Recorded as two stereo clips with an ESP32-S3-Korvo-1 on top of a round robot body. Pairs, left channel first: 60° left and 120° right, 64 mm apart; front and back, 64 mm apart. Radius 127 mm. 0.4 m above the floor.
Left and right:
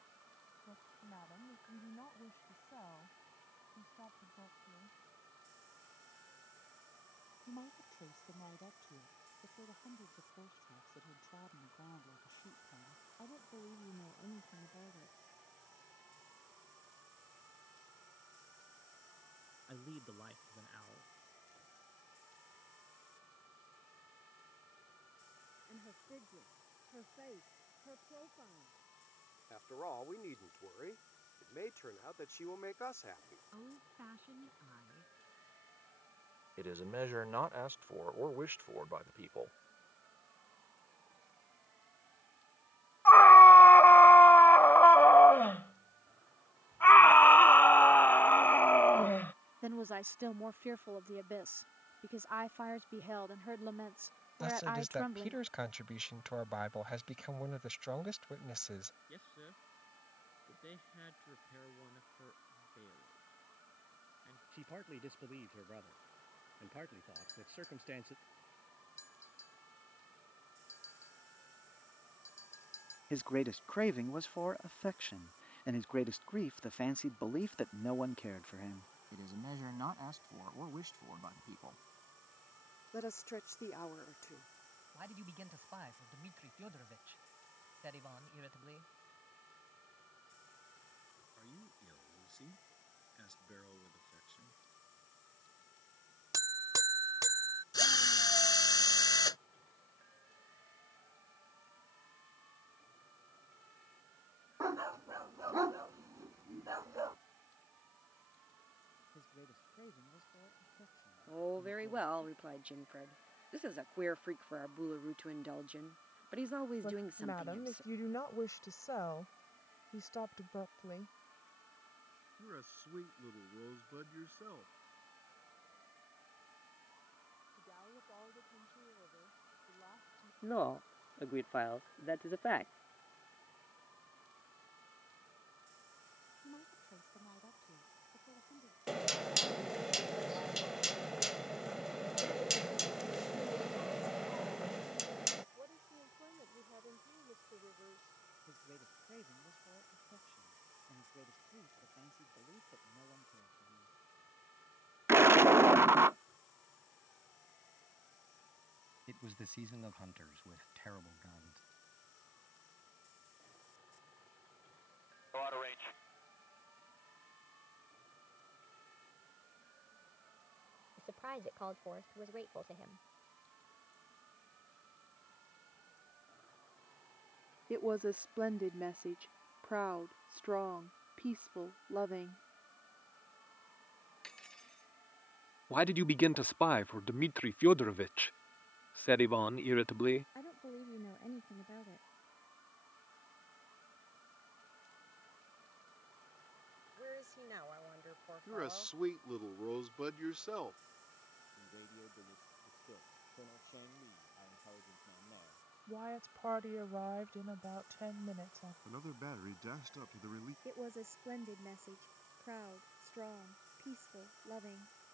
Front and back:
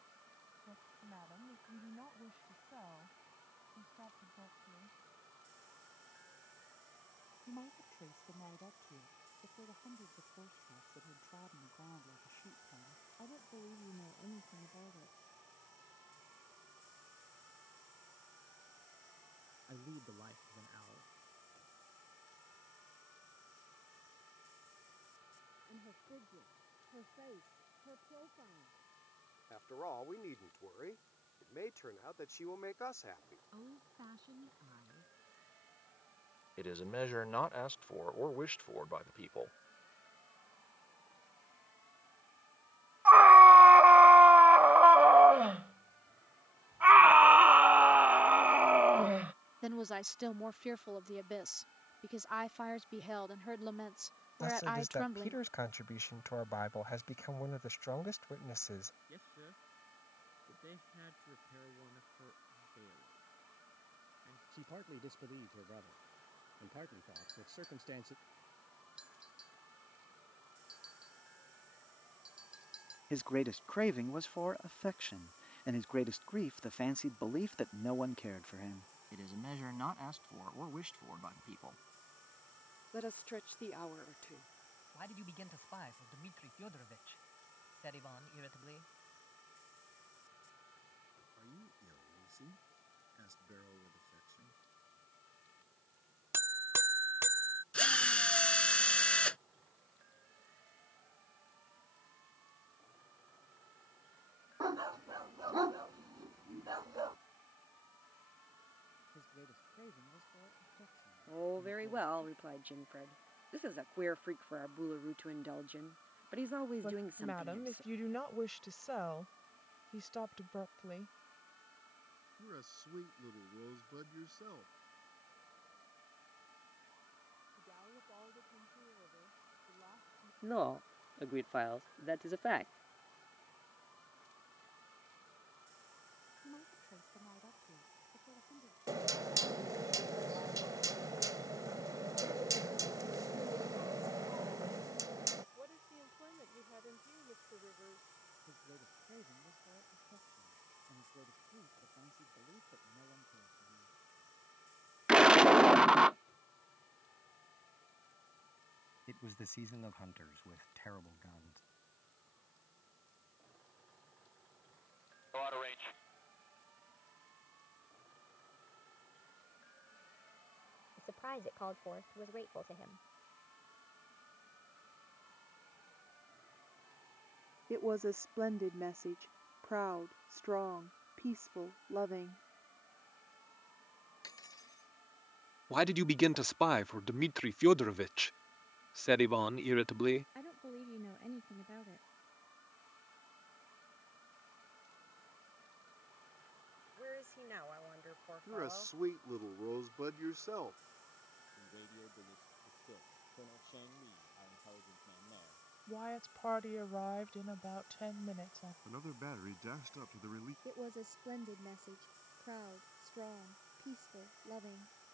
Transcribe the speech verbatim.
But, madam, if you do not wish to sell, he stopped abruptly. You might have traced them right up to it, but for the hundreds of horse tracks that had trodden the ground like a sheep pen, I don't believe you know anything about it. I lead the life of an owl. And her figure, her face, her profile. After all, we needn't worry. It may turn out that she will make us happy. Old-fashioned eyes. It is a measure not asked for or wished for by the people. Then was I still more fearful of the abyss, because I fires beheld and heard laments, whereat I trembling... that Peter's contribution to our Bible has become one of the strongest witnesses. Yes, sir, but they had to repair one of her veils. And she partly disbelieved her brother, and partly thought that circumstances... His greatest craving was for affection, and his greatest grief the fancied belief that no one cared for him. It is a measure not asked for or wished for by the people. Let us stretch the hour or two. Why did you begin to spy for Dmitri Fyodorovich? said Ivan irritably. Are you ill, Lucy? asked Beryl with affection. His greatest craving was for affection. Oh, very well, replied Jinfred. This is a queer freak for our Boolaroo to indulge in, but he's always but, doing something. Madam, if you do not wish to sell... He stopped abruptly. You're a sweet little rosebud yourself. To gallop all the country over, the last... No, agreed Files. That is a fact. You might have traced them right up to it, but for the hundreds... What is the employment you had in view, Mister Rivers? His greatest craving was for affection, and his greatest grief the fancied belief that no one cared for him. It was the season of hunters with terrible guns. Go out of range. The surprise it called forth was grateful to him. It was a splendid message, proud, strong, peaceful, loving. Why did you begin to spy for Dmitri Fyodorovich? said Ivan irritably. I don't believe you know anything about it. Where is he now, I wonder, poor fellow? You're a sweet little rosebud yourself. In Radio de l'Estil, Colonel Shang Li, our intelligence man there. Wyatt's party arrived in about ten minutes after. Another battery dashed up to the relief. It was a splendid message, proud, strong, peaceful, loving.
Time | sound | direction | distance
0.7 | a woman speaking | 110° left | ?
7.5 | a woman speaking | 55° left | ?
13.2 | a woman speaking | 15° left | ?
19.7 | a man speaking | 150° left | ?
25.7 | a woman speaking | 160° left | ?
29.5 | a man speaking | 25° left | ?
33.5 | a woman speaking | straight behind | ?
36.6 | a man speaking | 65° right | ?
43.0 | a scream | 115° left | ?
49.6 | a woman speaking | 100° right | ?
54.4 | a man speaking | 40° right | ?
59.1 | a man speaking | 125° left | ?
64.5 | a man speaking | 175° left | ?
67.2 | a bell | 105° left | ?
73.1 | a man speaking | 40° left | ?
79.1 | a man speaking | 105° right | ?
82.9 | a woman speaking | 55° left | ?
84.9 | a man speaking | 60° right | ?
91.4 | a man speaking | 140° left | ?
96.3 | a buzzer | 130° right | ?
97.7 | a drill | 75° left | ?
104.6 | a dog barking | 160° right | ?
109.1 | a man speaking | 35° left | ?
111.3 | a woman speaking | 160° right | ?
116.8 | a woman speaking | 90° left | ?
122.4 | a man speaking | 175° right | ?
127.5 | a woman speaking | 130° left | ?
130.4 | a man speaking | 100° left | ?
136.4 | a woman speaking | 50° left | ?
138.9 | knocking | 155° left | ?
145.6 | a woman speaking | 120° right | ?
148.5 | a man speaking | 150° left | ?
155.1 | an explosion | 110° right | ?
159.1 | a man speaking | 50° right | ?
165.3 | a man speaking | 50° left | ?
171.0 | a woman speaking | 55° right | ?
177.7 | a woman speaking | 175° right | ?
184.2 | cutlery clinking | 20° right | ?
185.7 | a man speaking | 85° left | ?
190.3 | a woman speaking | 95° left | ?
197.0 | a woman speaking | 130° right | ?
198.5 | a man speaking | 165° left | ?
201.6 | a man speaking | 20° left | ?
205.9 | a woman speaking | 70° right | ?
208.8 | a man speaking | 145° right | ?
210.7 | a woman speaking | 170° right | ?